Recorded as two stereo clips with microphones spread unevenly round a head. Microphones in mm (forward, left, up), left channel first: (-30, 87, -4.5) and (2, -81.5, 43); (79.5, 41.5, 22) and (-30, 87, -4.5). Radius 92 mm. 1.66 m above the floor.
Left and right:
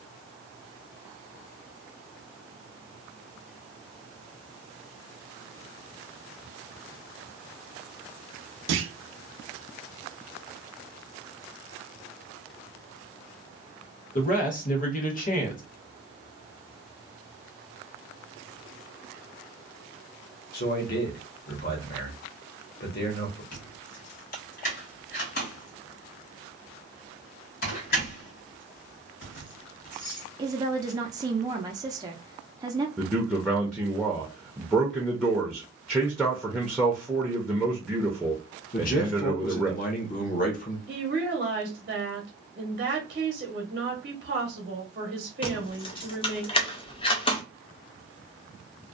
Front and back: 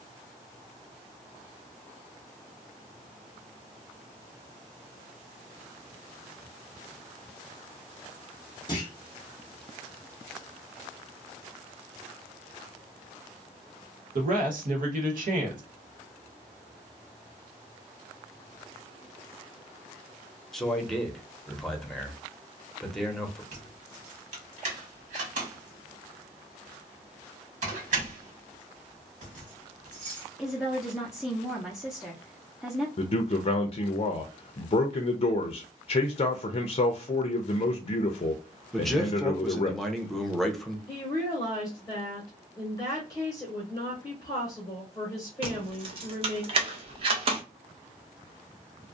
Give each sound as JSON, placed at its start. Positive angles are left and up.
{"t": 8.7, "sound": "a clunk", "azimuth_deg": -85, "distance_m": 0.5}
{"t": 14.2, "sound": "a man speaking", "azimuth_deg": 150, "distance_m": 1.0}
{"t": 20.5, "sound": "a man speaking", "azimuth_deg": 60, "distance_m": 0.9}
{"t": 23.5, "sound": "keys jangling", "azimuth_deg": 140, "distance_m": 1.3}
{"t": 30.4, "sound": "a woman speaking", "azimuth_deg": -100, "distance_m": 0.5}
{"t": 33.0, "sound": "a man speaking", "azimuth_deg": 5, "distance_m": 0.5}
{"t": 38.7, "sound": "a man speaking", "azimuth_deg": 50, "distance_m": 0.7}
{"t": 40.9, "sound": "a woman speaking", "azimuth_deg": -80, "distance_m": 0.8}
{"t": 45.4, "sound": "keys jangling", "azimuth_deg": 165, "distance_m": 0.5}